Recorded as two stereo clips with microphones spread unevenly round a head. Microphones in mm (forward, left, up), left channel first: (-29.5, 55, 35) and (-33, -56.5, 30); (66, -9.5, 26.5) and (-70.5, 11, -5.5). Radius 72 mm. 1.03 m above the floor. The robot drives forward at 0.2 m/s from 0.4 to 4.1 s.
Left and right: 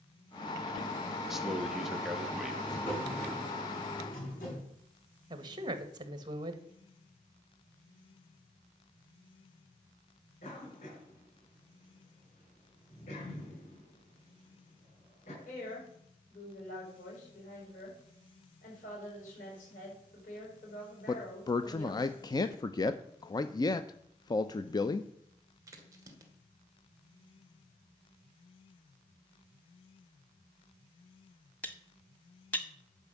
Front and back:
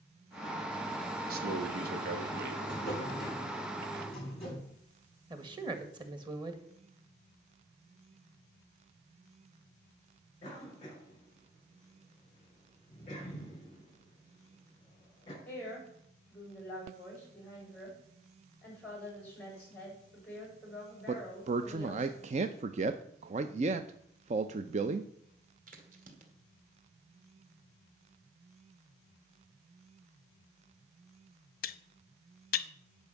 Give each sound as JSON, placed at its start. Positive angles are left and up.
{"t": 1.3, "sound": "a man speaking", "azimuth_deg": -175, "distance_m": 1.5}
{"t": 2.7, "sound": "a drawer", "azimuth_deg": 80, "distance_m": 7.5}
{"t": 5.3, "sound": "a man speaking", "azimuth_deg": -140, "distance_m": 1.7}
{"t": 10.4, "sound": "a cough", "azimuth_deg": 55, "distance_m": 6.0}
{"t": 15.4, "sound": "a woman speaking", "azimuth_deg": 70, "distance_m": 7.0}
{"t": 21.1, "sound": "a man speaking", "azimuth_deg": 145, "distance_m": 0.6}
{"t": 25.7, "sound": "a crack", "azimuth_deg": -155, "distance_m": 2.5}
{"t": 31.6, "sound": "cutlery clinking", "azimuth_deg": 10, "distance_m": 0.7}